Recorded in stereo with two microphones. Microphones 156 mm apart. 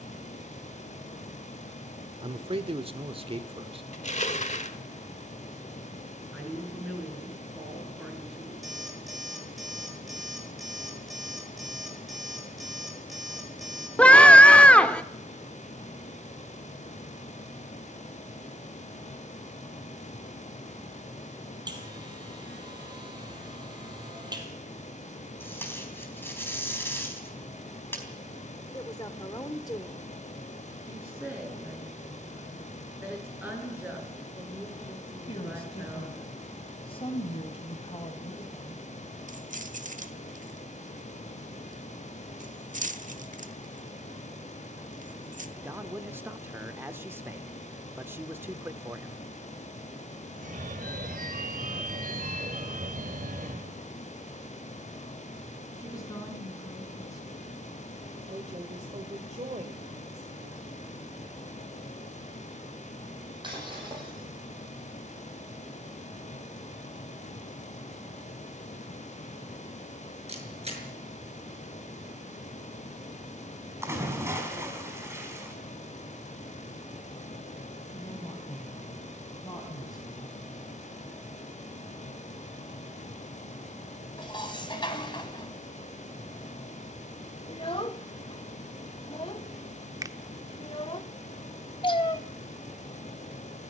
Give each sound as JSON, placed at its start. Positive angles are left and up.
{"t": 2.2, "sound": "a man speaking", "side_deg": -35, "distance_m": 1.0}
{"t": 3.9, "sound": "crushing", "side_deg": 50, "distance_m": 1.0}
{"t": 6.3, "sound": "a man speaking", "side_deg": 0, "distance_m": 7.0}
{"t": 8.6, "sound": "an alarm clock", "side_deg": 0, "distance_m": 4.0}
{"t": 14.0, "sound": "a scream", "side_deg": 10, "distance_m": 1.2}
{"t": 21.7, "sound": "a buzzer", "side_deg": -30, "distance_m": 3.5}
{"t": 25.4, "sound": "tape being pulled", "side_deg": 15, "distance_m": 3.5}
{"t": 28.7, "sound": "a woman speaking", "side_deg": 25, "distance_m": 1.7}
{"t": 30.9, "sound": "a woman speaking", "side_deg": -10, "distance_m": 8.5}
{"t": 35.3, "sound": "a woman speaking", "side_deg": 35, "distance_m": 3.0}
{"t": 39.3, "sound": "keys jangling", "side_deg": -60, "distance_m": 1.2}
{"t": 45.6, "sound": "a man speaking", "side_deg": -15, "distance_m": 0.9}
{"t": 50.3, "sound": "a phone ringing", "side_deg": -65, "distance_m": 1.5}
{"t": 55.8, "sound": "a woman speaking", "side_deg": 20, "distance_m": 5.0}
{"t": 58.3, "sound": "a woman speaking", "side_deg": -50, "distance_m": 1.7}
{"t": 63.4, "sound": "breaking glass", "side_deg": -30, "distance_m": 9.5}
{"t": 70.3, "sound": "a camera shutter", "side_deg": -45, "distance_m": 6.0}
{"t": 73.8, "sound": "a splash", "side_deg": -20, "distance_m": 3.5}
{"t": 77.9, "sound": "a woman speaking", "side_deg": 25, "distance_m": 3.0}
{"t": 84.2, "sound": "dishes clattering", "side_deg": 30, "distance_m": 2.0}
{"t": 87.5, "sound": "a child speaking", "side_deg": 35, "distance_m": 0.8}
{"t": 90.0, "sound": "a finger snap", "side_deg": -25, "distance_m": 0.6}
{"t": 91.8, "sound": "a cat meowing", "side_deg": 35, "distance_m": 0.7}